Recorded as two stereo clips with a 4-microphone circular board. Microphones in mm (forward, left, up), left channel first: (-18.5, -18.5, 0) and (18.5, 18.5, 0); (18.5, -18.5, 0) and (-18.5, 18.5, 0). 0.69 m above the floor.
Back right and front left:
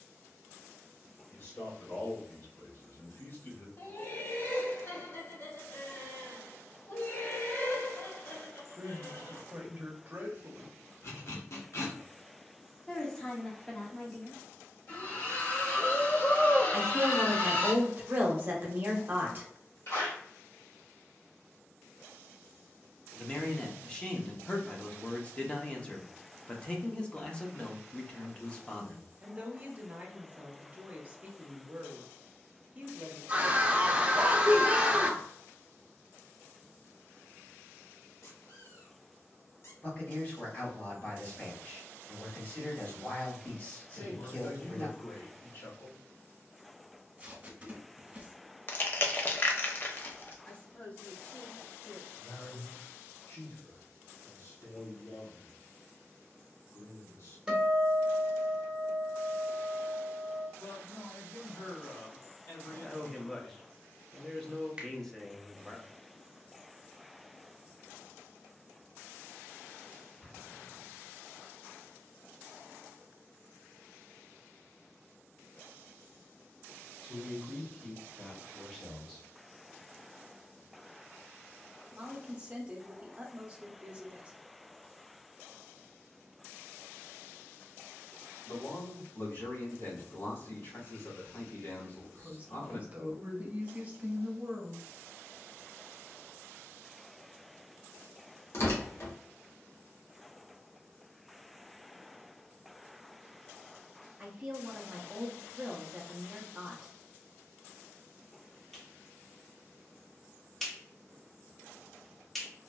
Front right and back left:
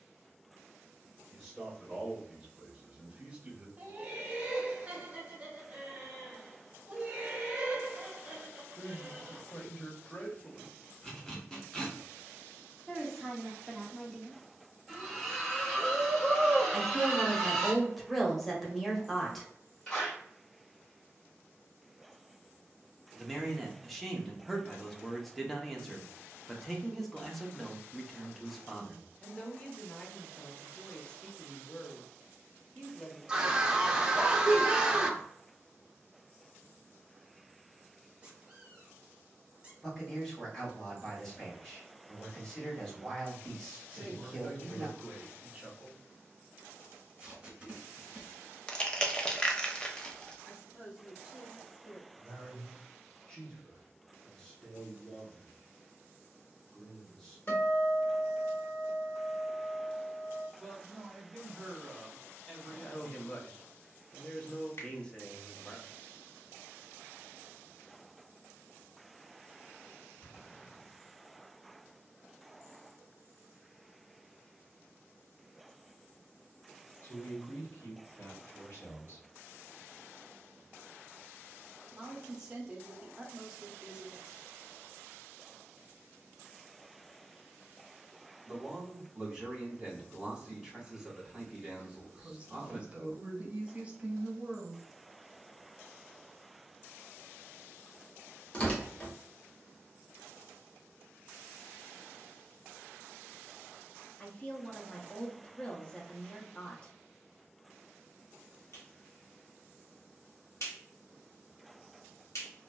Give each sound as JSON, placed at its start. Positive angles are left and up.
{"t": 1.3, "sound": "a man speaking", "azimuth_deg": -130, "distance_m": 1.9}
{"t": 3.8, "sound": "laughter", "azimuth_deg": -160, "distance_m": 1.1}
{"t": 8.8, "sound": "a man speaking", "azimuth_deg": 10, "distance_m": 0.8}
{"t": 11.0, "sound": "a zipper", "azimuth_deg": -120, "distance_m": 0.8}
{"t": 12.9, "sound": "a woman speaking", "azimuth_deg": -120, "distance_m": 0.6}
{"t": 14.9, "sound": "a splash", "azimuth_deg": -130, "distance_m": 1.3}
{"t": 16.7, "sound": "a woman speaking", "azimuth_deg": 45, "distance_m": 0.8}
{"t": 19.9, "sound": "a clap", "azimuth_deg": -125, "distance_m": 1.8}
{"t": 23.1, "sound": "a man speaking", "azimuth_deg": -130, "distance_m": 0.6}
{"t": 29.2, "sound": "a woman speaking", "azimuth_deg": 15, "distance_m": 0.8}
{"t": 33.3, "sound": "a scream", "azimuth_deg": 80, "distance_m": 0.5}
{"t": 38.2, "sound": "a squeak", "azimuth_deg": -155, "distance_m": 1.6}
{"t": 39.8, "sound": "a man speaking", "azimuth_deg": -120, "distance_m": 1.4}
{"t": 43.9, "sound": "a man speaking", "azimuth_deg": -150, "distance_m": 1.7}
{"t": 46.9, "sound": "tape being pulled", "azimuth_deg": 85, "distance_m": 1.1}
{"t": 48.7, "sound": "crushing", "azimuth_deg": -110, "distance_m": 0.5}
{"t": 50.5, "sound": "a woman speaking", "azimuth_deg": -150, "distance_m": 1.5}
{"t": 52.2, "sound": "a man speaking", "azimuth_deg": -125, "distance_m": 1.1}
{"t": 57.5, "sound": "a guitar", "azimuth_deg": -30, "distance_m": 1.4}
{"t": 60.6, "sound": "a man speaking", "azimuth_deg": -130, "distance_m": 1.7}
{"t": 62.6, "sound": "a man speaking", "azimuth_deg": -70, "distance_m": 0.6}
{"t": 64.8, "sound": "a finger snap", "azimuth_deg": -25, "distance_m": 1.6}
{"t": 70.2, "sound": "an explosion", "azimuth_deg": -70, "distance_m": 1.2}
{"t": 77.0, "sound": "a man speaking", "azimuth_deg": -60, "distance_m": 1.3}
{"t": 81.9, "sound": "a woman speaking", "azimuth_deg": 75, "distance_m": 0.6}
{"t": 88.5, "sound": "a man speaking", "azimuth_deg": -145, "distance_m": 1.8}
{"t": 91.8, "sound": "a woman speaking", "azimuth_deg": 90, "distance_m": 1.0}
{"t": 98.5, "sound": "tearing paper", "azimuth_deg": -105, "distance_m": 1.1}
{"t": 104.2, "sound": "a woman speaking", "azimuth_deg": -15, "distance_m": 0.6}
{"t": 108.7, "sound": "a clap", "azimuth_deg": -55, "distance_m": 1.0}